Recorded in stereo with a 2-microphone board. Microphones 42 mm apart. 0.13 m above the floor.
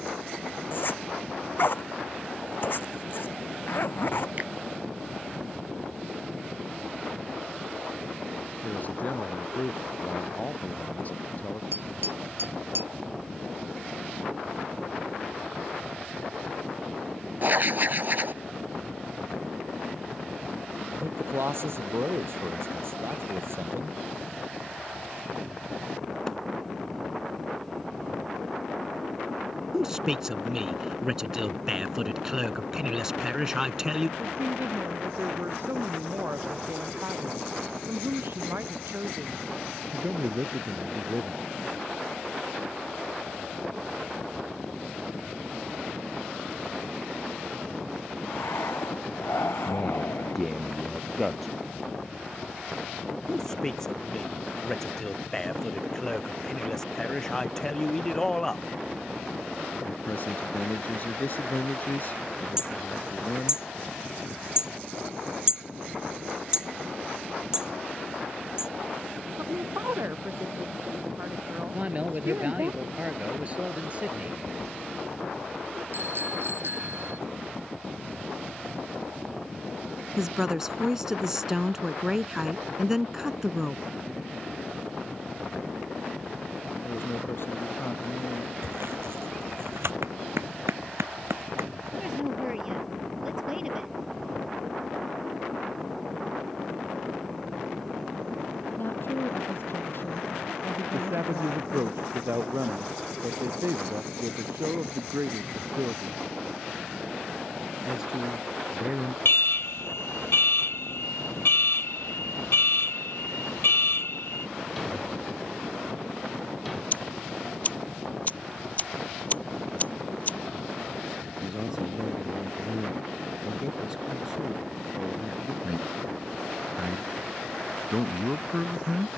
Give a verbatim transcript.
Filosofia non è qui la opera, also Philosophy. Like the Colossus of Rhodes, for instance, that's worth something. Who speaks of me, wretched little barefooted clerk of penniless parish, I tell you? It seemed to him that there were so many more of that Dame Patmos, from whom she might have chosen. She's only richer than me and living. Now, Dame, you have got to. Who speaks of me, wretched little barefooted clerk of penniless parish, I tell you, eat it all up. Your present advantages or disadvantages, what you have to win. But my father, persisted the tender-hearted girl. Clonmel, with her valuable cargo, was sold in Sydney. His brothers hoisted the stone to a great height and then cut the rope. There was no person to be found anymore. There's no hurry yet. Let's wait a bit. Naturally, at this juncture, I began the savages approached without running, but they favored us with a show of the greatest hostility. As to Baron... was also late in the afternoon, and Dick was quite sure they were not with me. I... Don't you approve of him?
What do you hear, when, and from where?
0.7 s a zipper: 55° left (ahead or behind)
4.4 s a finger snap: 40° right (ahead or behind)
8.6 s a man speaking: 40° left (ahead or behind)
11.7 s tapping: 60° right (ahead or behind)
17.4 s writing: 50° right (ahead or behind)
21.0 s a man speaking: 65° right (ahead or behind)
26.3 s a splash: 15° left (ahead or behind)
29.7 s a man speaking: 15° right (ahead or behind)
34.2 s a woman speaking: 60° right (ahead or behind)
39.9 s a man speaking: 50° right (ahead or behind)
48.3 s breathing: 75° left (ahead or behind)
49.6 s a man speaking: centre (ahead or behind)
53.3 s a man speaking: 15° left (ahead or behind)
59.9 s a man speaking: 45° left (ahead or behind)
62.6 s hammering: 15° right (ahead or behind)
69.4 s a woman speaking: 55° right (ahead or behind)
71.7 s a man speaking: 35° right (ahead or behind)
74.5 s a toilet flushing: 10° left (ahead or behind)
75.9 s a bicycle bell: 60° right (ahead or behind)
80.2 s a woman speaking: 15° right (ahead or behind)
86.8 s a man speaking: 60° left (ahead or behind)
88.6 s sawing: 60° right (ahead or behind)
90.0 s a clap: 75° right (ahead or behind)
92.0 s a woman speaking: 15° right (ahead or behind)
98.8 s a woman speaking: 60° left (ahead or behind)
100.9 s a man speaking: 65° right (ahead or behind)
107.8 s a man speaking: 20° right (ahead or behind)
109.2 s an alarm: 70° left (ahead or behind)
114.8 s a thud: centre (ahead or behind)
116.9 s ticking: 40° left (ahead or behind)
121.4 s a man speaking: 15° right (ahead or behind)
125.6 s a man speaking: 15° right (ahead or behind)